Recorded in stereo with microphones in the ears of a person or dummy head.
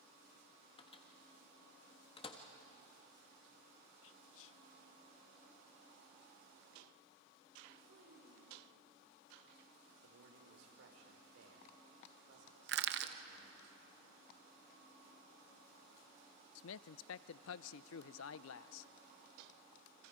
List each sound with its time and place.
0.8 s a microwave: 35° left (ahead or behind), 1.4 m
4.0 s whispering: 80° left, 0.9 m
7.8 s a child speaking: 75° right (ahead or behind), 5.5 m
10.0 s a man speaking: 85° right, 4 m
12.7 s crushing: 50° right (ahead or behind), 0.9 m
16.6 s a man speaking: 70° left (ahead or behind), 0.5 m